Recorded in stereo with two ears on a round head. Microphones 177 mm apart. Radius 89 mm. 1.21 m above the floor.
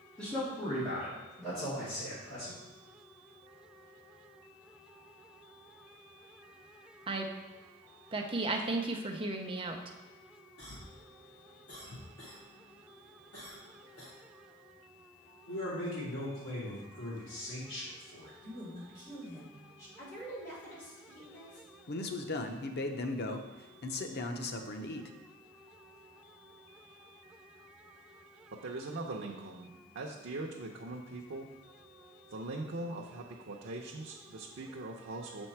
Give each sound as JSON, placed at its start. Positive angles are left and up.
{"t": 0.2, "sound": "a man speaking", "side_deg": 5, "distance_m": 1.8}
{"t": 7.1, "sound": "a woman speaking", "side_deg": -25, "distance_m": 0.7}
{"t": 10.6, "sound": "a cough", "side_deg": 75, "distance_m": 2.0}
{"t": 15.4, "sound": "a man speaking", "side_deg": 70, "distance_m": 3.0}
{"t": 18.4, "sound": "a woman speaking", "side_deg": 20, "distance_m": 3.0}
{"t": 20.0, "sound": "a woman speaking", "side_deg": 40, "distance_m": 3.5}
{"t": 21.9, "sound": "a man speaking", "side_deg": 55, "distance_m": 0.7}
{"t": 28.5, "sound": "a man speaking", "side_deg": -65, "distance_m": 0.6}